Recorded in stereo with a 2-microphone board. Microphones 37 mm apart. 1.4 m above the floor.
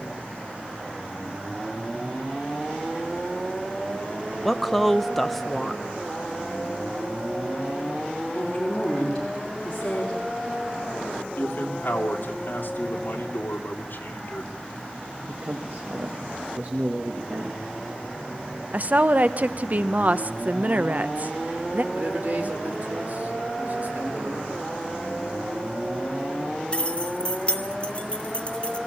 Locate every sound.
4.4 s a woman speaking: 5° left (ahead or behind), 0.9 m
8.3 s a woman speaking: 25° left (ahead or behind), 3.5 m
11.3 s a man speaking: 55° left (ahead or behind), 3 m
15.3 s a man speaking: 60° right (ahead or behind), 1.5 m
18.7 s a woman speaking: 45° right (ahead or behind), 0.9 m
21.9 s a man speaking: 45° right (ahead or behind), 3.5 m
26.7 s keys jangling: 30° left (ahead or behind), 1.4 m